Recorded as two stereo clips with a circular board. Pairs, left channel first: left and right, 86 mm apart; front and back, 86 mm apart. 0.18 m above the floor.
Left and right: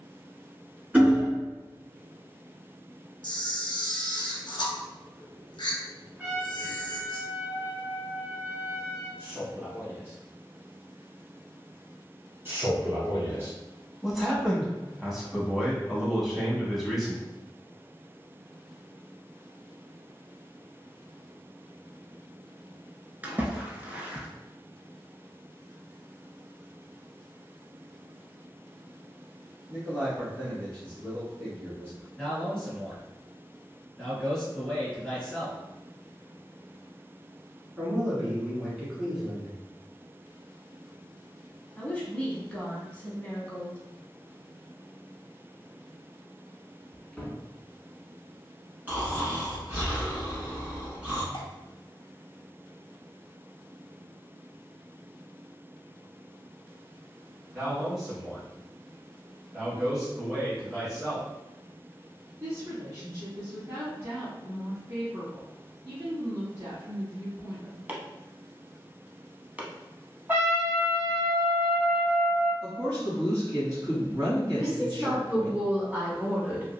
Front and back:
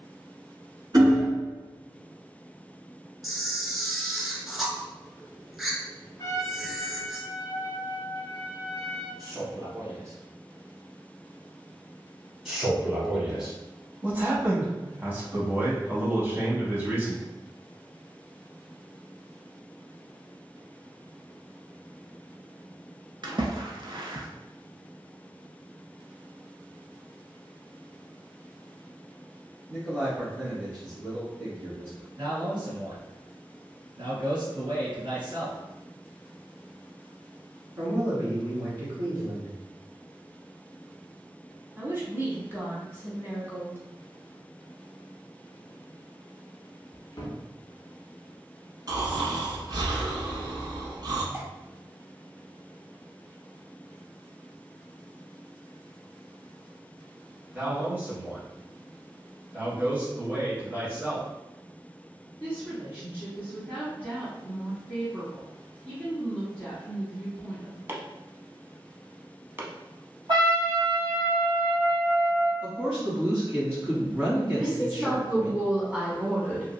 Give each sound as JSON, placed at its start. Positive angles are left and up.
{"t": 0.9, "sound": "hammering", "azimuth_deg": -160, "distance_m": 1.9}
{"t": 3.2, "sound": "a camera shutter", "azimuth_deg": 90, "distance_m": 0.7}
{"t": 6.2, "sound": "a trumpet", "azimuth_deg": -25, "distance_m": 1.2}
{"t": 9.2, "sound": "a man speaking", "azimuth_deg": -150, "distance_m": 1.8}
{"t": 12.4, "sound": "a man speaking", "azimuth_deg": -105, "distance_m": 1.3}
{"t": 14.0, "sound": "a man speaking", "azimuth_deg": -175, "distance_m": 1.1}
{"t": 23.2, "sound": "a splash", "azimuth_deg": -155, "distance_m": 0.6}
{"t": 29.7, "sound": "a man speaking", "azimuth_deg": -145, "distance_m": 1.4}
{"t": 32.2, "sound": "a man speaking", "azimuth_deg": 175, "distance_m": 1.8}
{"t": 37.8, "sound": "a man speaking", "azimuth_deg": 180, "distance_m": 1.5}
{"t": 41.8, "sound": "a woman speaking", "azimuth_deg": 150, "distance_m": 1.1}
{"t": 46.9, "sound": "a cupboard door", "azimuth_deg": 10, "distance_m": 0.7}
{"t": 48.9, "sound": "snoring", "azimuth_deg": -155, "distance_m": 1.1}
{"t": 51.3, "sound": "dripping", "azimuth_deg": 120, "distance_m": 0.7}
{"t": 57.5, "sound": "a man speaking", "azimuth_deg": -175, "distance_m": 1.4}
{"t": 62.4, "sound": "a woman speaking", "azimuth_deg": -110, "distance_m": 1.1}
{"t": 67.9, "sound": "chopping", "azimuth_deg": -145, "distance_m": 0.6}
{"t": 70.3, "sound": "a trumpet", "azimuth_deg": -160, "distance_m": 1.7}
{"t": 72.6, "sound": "a woman speaking", "azimuth_deg": -125, "distance_m": 1.9}
{"t": 74.5, "sound": "a woman speaking", "azimuth_deg": -125, "distance_m": 1.5}